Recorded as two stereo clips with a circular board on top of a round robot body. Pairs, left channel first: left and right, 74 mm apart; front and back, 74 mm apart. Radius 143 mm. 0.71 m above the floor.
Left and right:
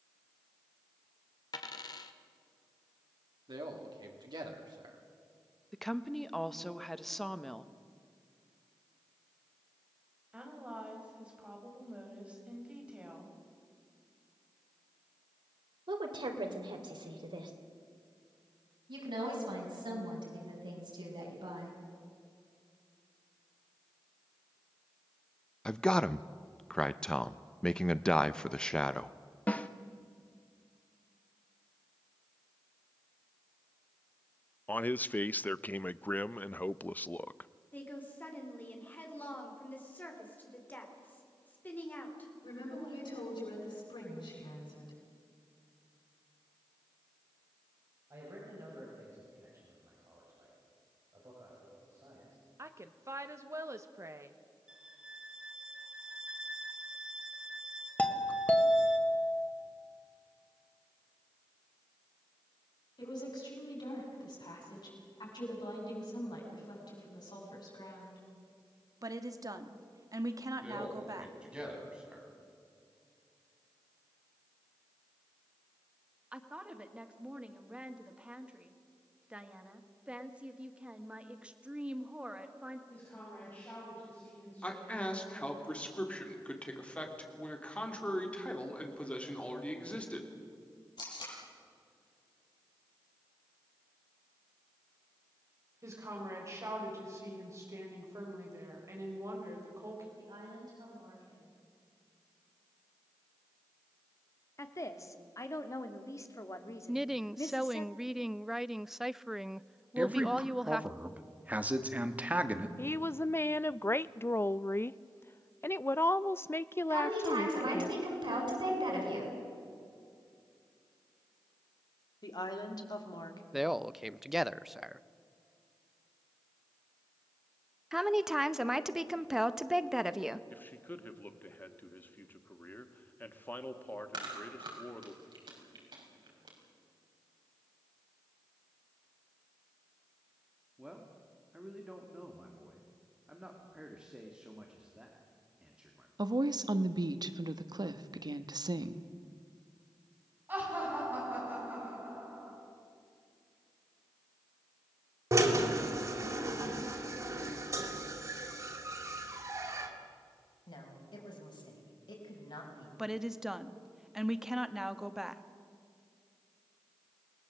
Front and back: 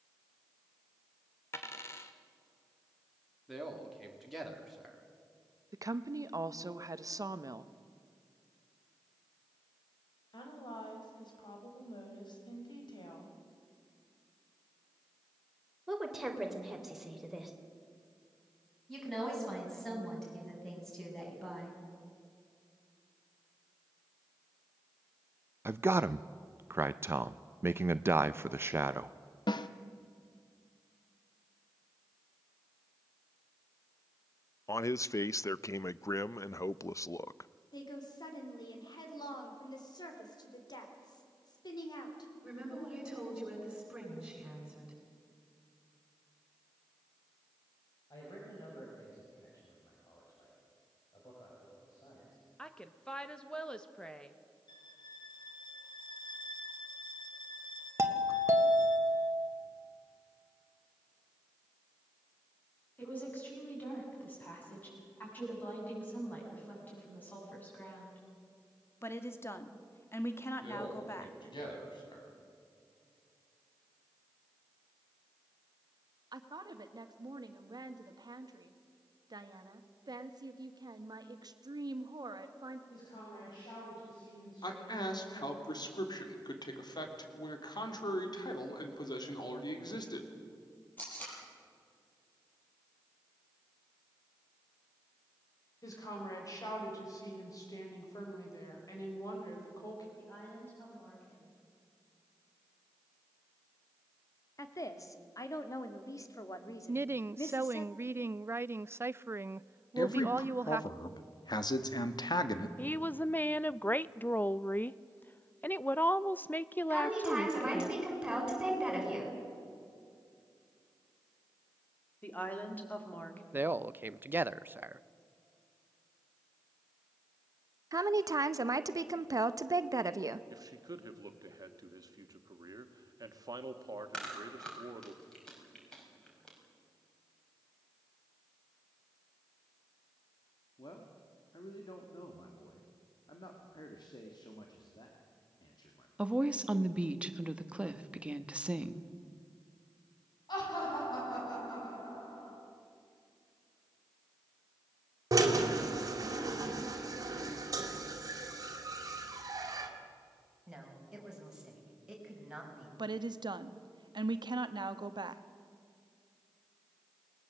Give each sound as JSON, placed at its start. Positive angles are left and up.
{"t": 1.5, "sound": "a dropped coin", "azimuth_deg": 55, "distance_m": 1.2}
{"t": 3.5, "sound": "a man speaking", "azimuth_deg": -90, "distance_m": 2.5}
{"t": 5.7, "sound": "a woman speaking", "azimuth_deg": 175, "distance_m": 1.1}
{"t": 10.3, "sound": "a woman speaking", "azimuth_deg": -15, "distance_m": 4.5}
{"t": 15.9, "sound": "a woman speaking", "azimuth_deg": -95, "distance_m": 3.0}
{"t": 18.9, "sound": "a woman speaking", "azimuth_deg": -85, "distance_m": 6.5}
{"t": 25.6, "sound": "a man speaking", "azimuth_deg": 160, "distance_m": 0.6}
{"t": 29.5, "sound": "a snare drum", "azimuth_deg": 20, "distance_m": 0.9}
{"t": 34.7, "sound": "a man speaking", "azimuth_deg": 30, "distance_m": 0.6}
{"t": 37.7, "sound": "a woman speaking", "azimuth_deg": 25, "distance_m": 3.5}
{"t": 42.4, "sound": "a woman speaking", "azimuth_deg": 100, "distance_m": 8.5}
{"t": 48.1, "sound": "a man speaking", "azimuth_deg": -40, "distance_m": 5.0}
{"t": 52.6, "sound": "a woman speaking", "azimuth_deg": -75, "distance_m": 1.2}
{"t": 54.7, "sound": "a violin", "azimuth_deg": -10, "distance_m": 2.5}
{"t": 58.0, "sound": "a doorbell", "azimuth_deg": 155, "distance_m": 2.0}
{"t": 63.0, "sound": "a woman speaking", "azimuth_deg": 65, "distance_m": 8.0}
{"t": 69.0, "sound": "a woman speaking", "azimuth_deg": -55, "distance_m": 1.6}
{"t": 70.6, "sound": "a man speaking", "azimuth_deg": -15, "distance_m": 6.0}
{"t": 76.3, "sound": "a woman speaking", "azimuth_deg": -165, "distance_m": 1.9}
{"t": 82.9, "sound": "a woman speaking", "azimuth_deg": 25, "distance_m": 6.5}
{"t": 84.6, "sound": "a man speaking", "azimuth_deg": 15, "distance_m": 3.0}
{"t": 91.0, "sound": "tape being pulled", "azimuth_deg": 70, "distance_m": 6.5}
{"t": 95.8, "sound": "a woman speaking", "azimuth_deg": -40, "distance_m": 4.5}
{"t": 100.2, "sound": "a woman speaking", "azimuth_deg": -60, "distance_m": 6.0}
{"t": 104.6, "sound": "a woman speaking", "azimuth_deg": 45, "distance_m": 1.8}
{"t": 106.9, "sound": "a woman speaking", "azimuth_deg": -170, "distance_m": 0.5}
{"t": 110.0, "sound": "a man speaking", "azimuth_deg": -20, "distance_m": 1.4}
{"t": 112.8, "sound": "a woman speaking", "azimuth_deg": 55, "distance_m": 0.6}
{"t": 116.9, "sound": "a woman speaking", "azimuth_deg": -100, "distance_m": 7.5}
{"t": 122.2, "sound": "a woman speaking", "azimuth_deg": 65, "distance_m": 2.5}
{"t": 123.5, "sound": "a man speaking", "azimuth_deg": -170, "distance_m": 0.6}
{"t": 127.9, "sound": "a woman speaking", "azimuth_deg": -170, "distance_m": 0.9}
{"t": 130.5, "sound": "a man speaking", "azimuth_deg": 155, "distance_m": 1.8}
{"t": 134.1, "sound": "chewing", "azimuth_deg": -80, "distance_m": 5.0}
{"t": 140.8, "sound": "a man speaking", "azimuth_deg": -10, "distance_m": 2.0}
{"t": 146.2, "sound": "a woman speaking", "azimuth_deg": -105, "distance_m": 1.2}
{"t": 150.5, "sound": "laughter", "azimuth_deg": -25, "distance_m": 8.0}
{"t": 155.3, "sound": "a drill", "azimuth_deg": -135, "distance_m": 2.5}
{"t": 160.7, "sound": "a woman speaking", "azimuth_deg": 100, "distance_m": 5.0}
{"t": 163.0, "sound": "a woman speaking", "azimuth_deg": -175, "distance_m": 1.1}